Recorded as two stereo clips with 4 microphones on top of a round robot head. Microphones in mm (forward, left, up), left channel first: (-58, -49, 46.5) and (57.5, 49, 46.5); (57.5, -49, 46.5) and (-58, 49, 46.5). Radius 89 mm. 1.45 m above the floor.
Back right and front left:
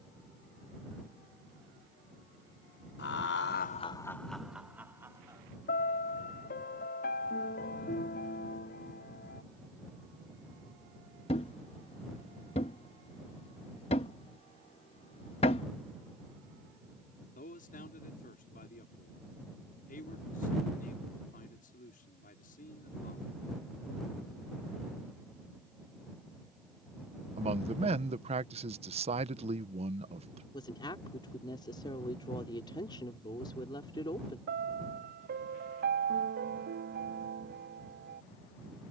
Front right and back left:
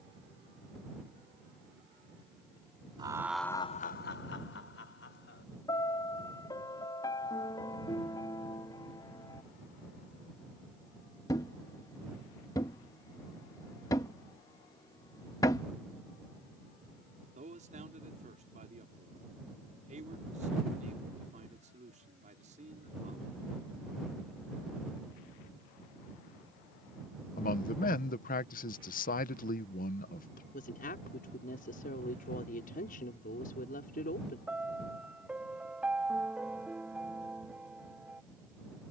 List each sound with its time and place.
3.0 s laughter: 155° right; by 5.5 s 35° right
5.7 s a piano: 110° right
11.3 s a thud: 100° right
17.4 s a man speaking: 175° right
27.4 s a man speaking: 10° right
30.5 s a woman speaking: 75° right
34.5 s a piano: 55° left